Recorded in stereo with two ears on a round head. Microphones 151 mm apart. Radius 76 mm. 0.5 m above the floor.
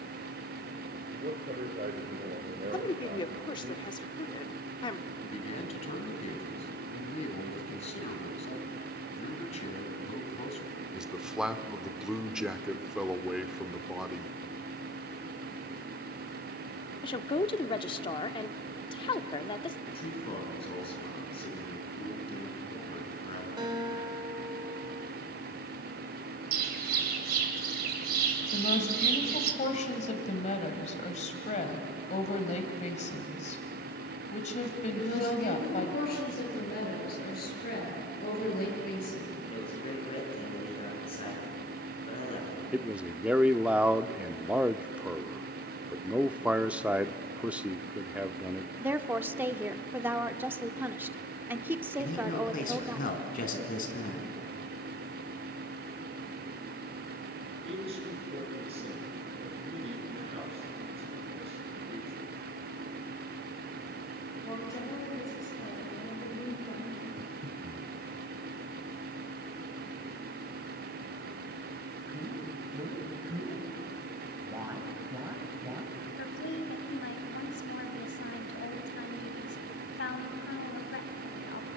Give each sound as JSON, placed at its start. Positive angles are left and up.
{"t": 1.1, "sound": "a man speaking", "side_deg": -45, "distance_m": 2.0}
{"t": 2.7, "sound": "a woman speaking", "side_deg": 30, "distance_m": 1.1}
{"t": 5.2, "sound": "a man speaking", "side_deg": 40, "distance_m": 3.5}
{"t": 10.9, "sound": "a man speaking", "side_deg": -5, "distance_m": 1.1}
{"t": 17.0, "sound": "a woman speaking", "side_deg": 30, "distance_m": 0.9}
{"t": 19.9, "sound": "a man speaking", "side_deg": 35, "distance_m": 5.0}
{"t": 23.6, "sound": "a guitar", "side_deg": -30, "distance_m": 1.8}
{"t": 26.5, "sound": "a bird", "side_deg": -60, "distance_m": 2.5}
{"t": 28.5, "sound": "a woman speaking", "side_deg": 45, "distance_m": 2.5}
{"t": 35.0, "sound": "a woman speaking", "side_deg": 60, "distance_m": 9.5}
{"t": 39.5, "sound": "a man speaking", "side_deg": 35, "distance_m": 7.5}
{"t": 42.7, "sound": "a man speaking", "side_deg": -10, "distance_m": 0.6}
{"t": 48.8, "sound": "a woman speaking", "side_deg": -10, "distance_m": 0.8}
{"t": 52.0, "sound": "a man speaking", "side_deg": 55, "distance_m": 4.0}
{"t": 57.5, "sound": "a man speaking", "side_deg": -35, "distance_m": 8.5}
{"t": 64.4, "sound": "a woman speaking", "side_deg": 20, "distance_m": 9.0}
{"t": 67.2, "sound": "breathing", "side_deg": -55, "distance_m": 1.5}
{"t": 72.1, "sound": "a man speaking", "side_deg": -15, "distance_m": 3.0}
{"t": 76.2, "sound": "a woman speaking", "side_deg": 75, "distance_m": 2.5}